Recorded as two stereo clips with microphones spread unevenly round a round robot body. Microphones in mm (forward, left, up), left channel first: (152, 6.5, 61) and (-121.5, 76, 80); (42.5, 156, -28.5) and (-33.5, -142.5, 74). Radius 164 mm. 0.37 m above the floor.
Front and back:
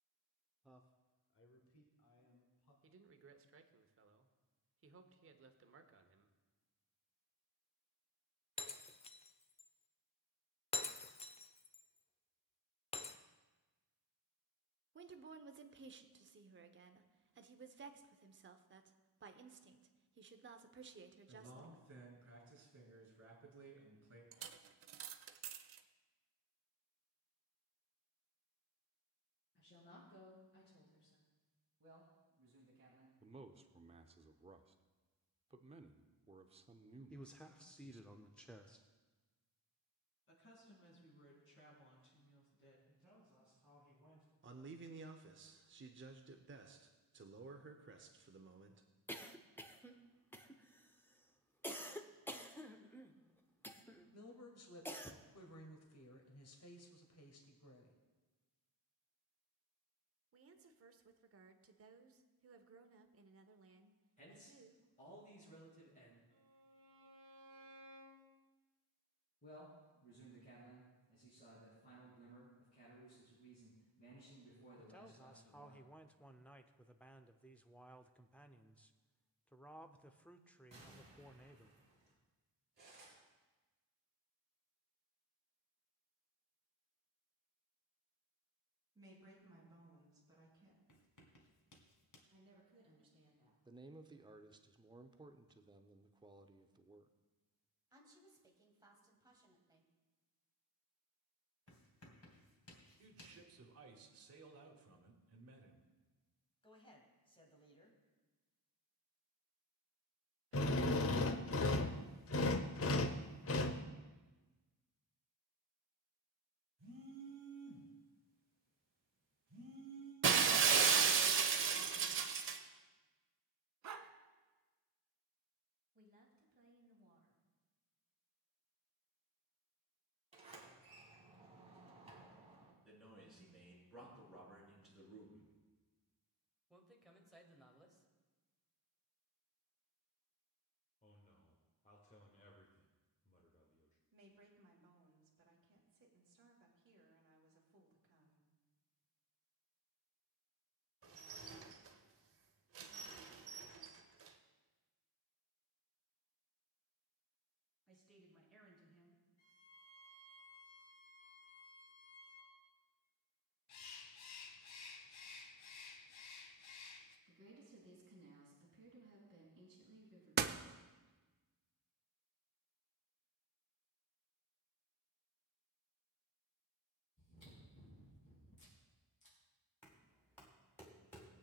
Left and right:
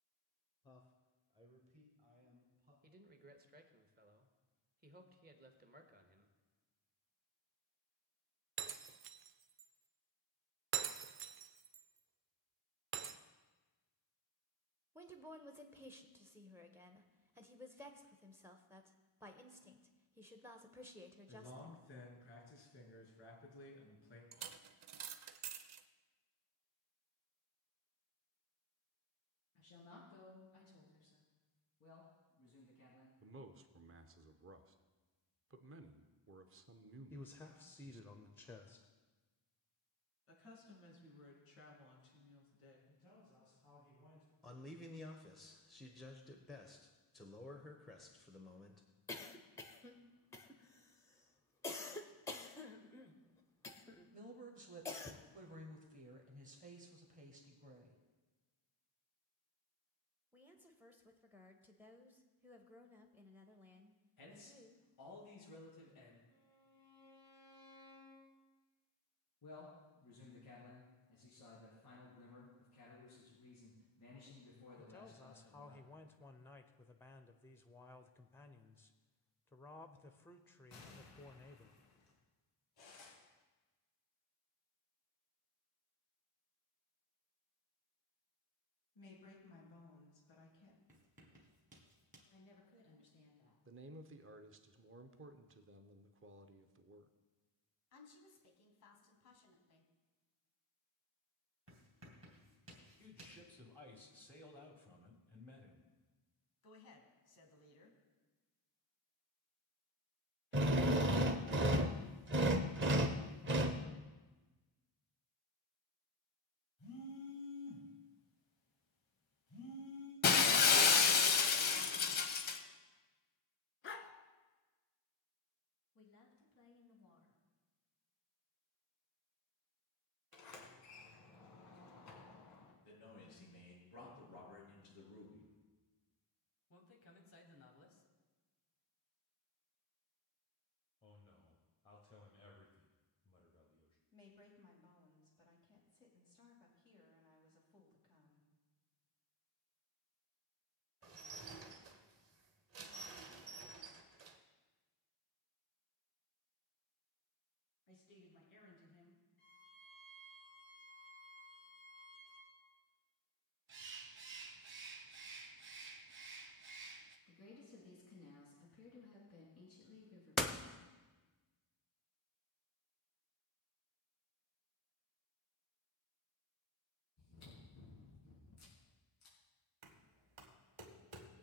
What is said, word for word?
Puff, I repeat, I am Puff. He didn't regret striking the fellow. He hoped he had left a mark on him. Winterbourne was impatient to see her again, and he was vexed with himself that, by instinct, he should not appreciate her justly. Long, thin, practiced fingers rapidly and playfully. I shall not go, I told her so. Well, resumed the captain. The most were masses of rust, but many were of some new. He was half seated on the chest. Accustomed as we were to travel on two meals a day, he tells us how he went. On leaving the office, she judged it best to lower her crest for the moment. Milburgh's lips were quivering with fear, and his face was a pasty grey. We answer first with regard to those who have grown up in another land. Hence, all these relative and... Well, resumed the captain, as he saw the final glimmer of Catalus's reason vanishing before the... He tells us how he went one night with a band of these wild companions to rob the fruit tree of a poor neighbor. May break my bones, but I can't. I never could understand that. The name of the artist is more important to them than the quality of the work. And she was speaking fast and passionately. Huge ships of ice sailed out from it and met him. Go ahead, said the leader. We love to play in the water. The noise he made brought the robber into the room. Won't they come inside the Nautilus? Oh no, I'll tell him everything, muttered Alyosha. May break my bones, but I can't sit and starve up here, and I was a fool to come. I stated my errand to him. The greatest of these canals appear to have been anciently river beds.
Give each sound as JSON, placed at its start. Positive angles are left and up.
{"t": 0.6, "sound": "a man speaking", "azimuth_deg": 75, "distance_m": 1.0}
{"t": 2.8, "sound": "a man speaking", "azimuth_deg": -175, "distance_m": 1.1}
{"t": 8.6, "sound": "breaking glass", "azimuth_deg": -55, "distance_m": 0.7}
{"t": 14.9, "sound": "a woman speaking", "azimuth_deg": 150, "distance_m": 1.1}
{"t": 21.3, "sound": "a man speaking", "azimuth_deg": 130, "distance_m": 5.0}
{"t": 24.3, "sound": "a dropped coin", "azimuth_deg": -150, "distance_m": 0.7}
{"t": 29.6, "sound": "a woman speaking", "azimuth_deg": 40, "distance_m": 5.0}
{"t": 31.8, "sound": "a man speaking", "azimuth_deg": 120, "distance_m": 2.5}
{"t": 33.2, "sound": "a man speaking", "azimuth_deg": -145, "distance_m": 0.8}
{"t": 37.1, "sound": "a man speaking", "azimuth_deg": 60, "distance_m": 0.8}
{"t": 40.3, "sound": "a woman speaking", "azimuth_deg": 30, "distance_m": 4.5}
{"t": 42.9, "sound": "a man speaking", "azimuth_deg": 80, "distance_m": 5.5}
{"t": 44.4, "sound": "a man speaking", "azimuth_deg": 140, "distance_m": 1.0}
{"t": 49.1, "sound": "a cough", "azimuth_deg": 55, "distance_m": 1.1}
{"t": 54.1, "sound": "a woman speaking", "azimuth_deg": -30, "distance_m": 1.8}
{"t": 60.3, "sound": "a woman speaking", "azimuth_deg": 155, "distance_m": 1.2}
{"t": 64.2, "sound": "a man speaking", "azimuth_deg": 50, "distance_m": 6.0}
{"t": 66.3, "sound": "a violin", "azimuth_deg": 120, "distance_m": 6.5}
{"t": 69.4, "sound": "a man speaking", "azimuth_deg": 45, "distance_m": 5.0}
{"t": 74.8, "sound": "a man speaking", "azimuth_deg": 60, "distance_m": 0.8}
{"t": 80.7, "sound": "an explosion", "azimuth_deg": 100, "distance_m": 4.0}
{"t": 82.8, "sound": "cutlery clinking", "azimuth_deg": 110, "distance_m": 5.5}
{"t": 89.0, "sound": "a woman speaking", "azimuth_deg": 90, "distance_m": 5.5}
{"t": 90.9, "sound": "writing", "azimuth_deg": -35, "distance_m": 1.9}
{"t": 92.3, "sound": "a woman speaking", "azimuth_deg": 95, "distance_m": 4.5}
{"t": 93.7, "sound": "a man speaking", "azimuth_deg": -135, "distance_m": 0.8}
{"t": 97.9, "sound": "a woman speaking", "azimuth_deg": 90, "distance_m": 2.5}
{"t": 101.7, "sound": "writing", "azimuth_deg": -50, "distance_m": 3.0}
{"t": 103.0, "sound": "a man speaking", "azimuth_deg": 145, "distance_m": 2.0}
{"t": 106.6, "sound": "a man speaking", "azimuth_deg": 55, "distance_m": 2.5}
{"t": 110.5, "sound": "a drill", "azimuth_deg": -40, "distance_m": 0.8}
{"t": 116.8, "sound": "a phone buzzing", "azimuth_deg": 120, "distance_m": 7.0}
{"t": 120.2, "sound": "breaking glass", "azimuth_deg": 120, "distance_m": 1.3}
{"t": 123.8, "sound": "a dog barking", "azimuth_deg": 135, "distance_m": 1.0}
{"t": 126.0, "sound": "a woman speaking", "azimuth_deg": 110, "distance_m": 3.5}
{"t": 130.3, "sound": "a sliding door", "azimuth_deg": 95, "distance_m": 3.0}
{"t": 132.8, "sound": "a man speaking", "azimuth_deg": 75, "distance_m": 6.5}
{"t": 136.7, "sound": "a man speaking", "azimuth_deg": 75, "distance_m": 2.5}
{"t": 141.0, "sound": "a man speaking", "azimuth_deg": 35, "distance_m": 1.7}
{"t": 144.1, "sound": "a woman speaking", "azimuth_deg": 135, "distance_m": 2.0}
{"t": 151.0, "sound": "dishes clattering", "azimuth_deg": -155, "distance_m": 1.4}
{"t": 157.9, "sound": "a woman speaking", "azimuth_deg": 75, "distance_m": 5.5}
{"t": 159.4, "sound": "a violin", "azimuth_deg": 15, "distance_m": 4.5}
{"t": 163.7, "sound": "a bird", "azimuth_deg": -45, "distance_m": 1.0}
{"t": 167.3, "sound": "a woman speaking", "azimuth_deg": 115, "distance_m": 3.0}
{"t": 170.4, "sound": "a door slam", "azimuth_deg": 135, "distance_m": 0.8}
{"t": 177.2, "sound": "chewing", "azimuth_deg": 50, "distance_m": 5.0}
{"t": 179.8, "sound": "knocking", "azimuth_deg": -95, "distance_m": 2.0}